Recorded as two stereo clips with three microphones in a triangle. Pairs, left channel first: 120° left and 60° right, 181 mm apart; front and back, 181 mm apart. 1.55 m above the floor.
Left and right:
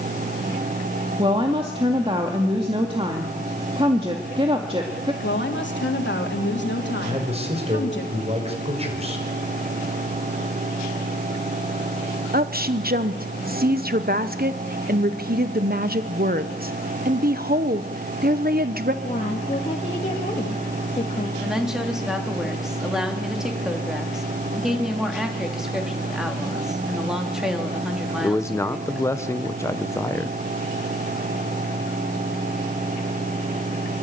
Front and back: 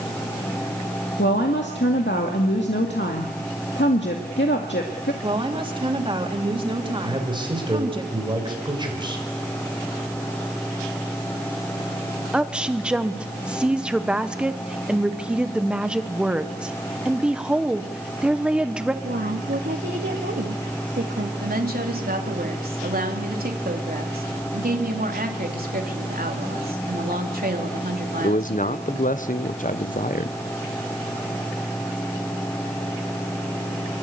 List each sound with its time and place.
1.2 s a woman speaking: straight ahead, 2 m
5.2 s a woman speaking: 120° left, 3 m
7.0 s a man speaking: 115° right, 6 m
12.3 s a woman speaking: 95° right, 1.1 m
19.0 s a woman speaking: 170° left, 2.5 m
21.4 s a woman speaking: 150° right, 3.5 m
28.2 s a man speaking: 45° left, 1.0 m